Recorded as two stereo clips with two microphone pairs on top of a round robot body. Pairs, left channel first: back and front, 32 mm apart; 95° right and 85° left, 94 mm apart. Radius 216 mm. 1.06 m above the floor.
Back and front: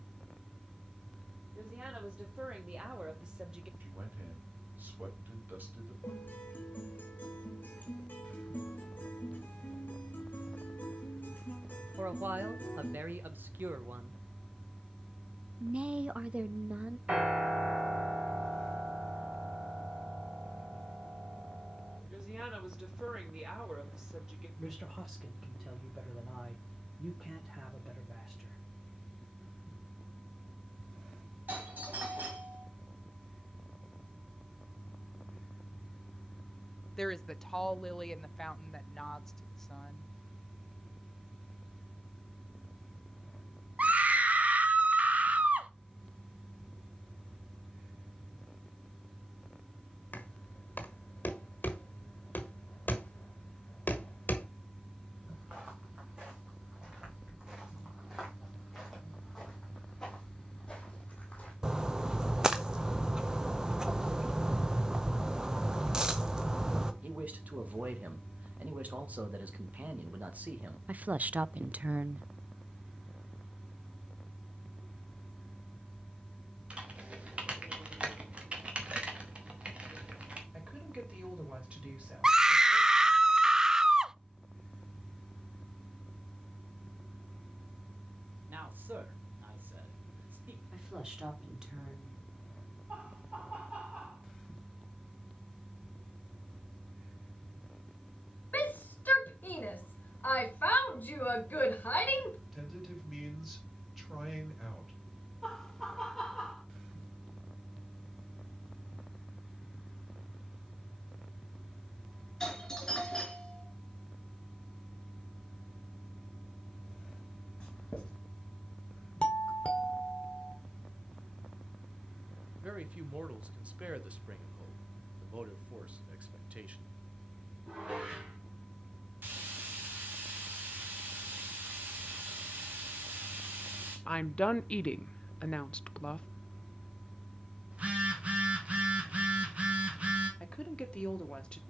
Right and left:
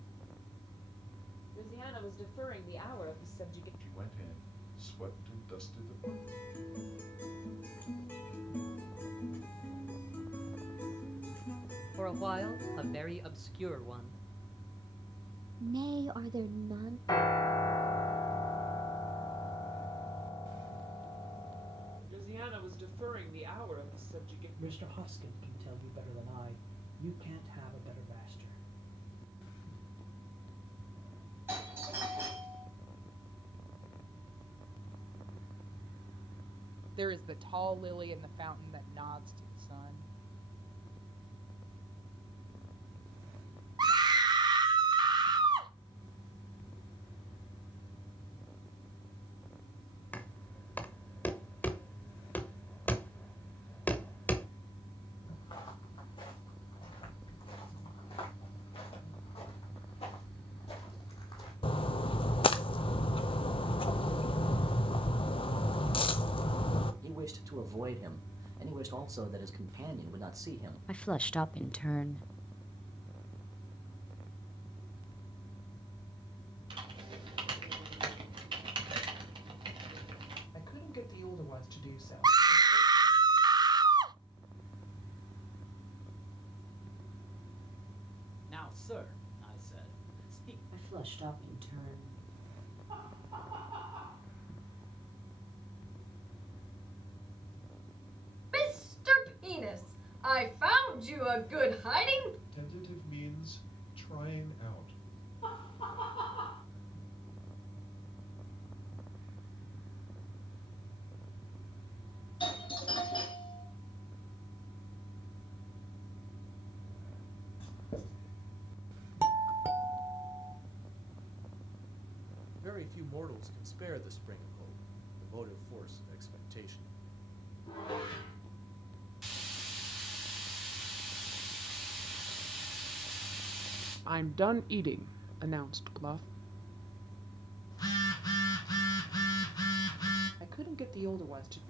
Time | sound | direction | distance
1.6 | a woman speaking | 55° right | 1.9 m
3.8 | a man speaking | 15° right | 3 m
6.0 | a guitar | 165° right | 1.1 m
12.0 | a man speaking | 5° right | 0.7 m
15.6 | a woman speaking | 50° left | 0.6 m
17.1 | a piano | 50° right | 4 m
22.1 | a woman speaking | 70° left | 2.5 m
24.6 | a man speaking | 80° left | 2 m
31.5 | a doorbell | 20° left | 3 m
37.0 | a woman speaking | 105° left | 0.6 m
43.8 | a scream | 40° left | 0.8 m
50.1 | knocking | 165° right | 1.2 m
55.2 | footsteps | 55° right | 3.5 m
61.6 | a splash | 70° right | 0.5 m
67.0 | a man speaking | 30° left | 1.7 m
70.9 | a woman speaking | 25° right | 0.6 m
76.7 | typing on a keyboard | 50° left | 1.0 m
80.5 | a woman speaking | 55° right | 3.5 m
82.2 | a scream | 65° left | 0.5 m
88.5 | a man speaking | 10° right | 1.2 m
90.7 | a woman speaking | 65° left | 3 m
92.9 | laughter | 50° left | 4 m
98.5 | a shout | 160° left | 1.3 m
102.5 | a man speaking | 85° right | 3 m
105.4 | laughter | 100° right | 2.5 m
112.4 | a doorbell | 110° right | 3 m
117.6 | writing | 110° right | 1.2 m
119.2 | a doorbell | 150° left | 1.7 m
122.6 | a man speaking | 40° left | 1.2 m
127.7 | dishes clattering | 60° right | 2.5 m
129.2 | frying | straight ahead | 0.9 m
134.1 | a woman speaking | 130° left | 0.5 m
137.7 | a phone buzzing | 50° right | 1.8 m
140.4 | a woman speaking | 125° left | 1.6 m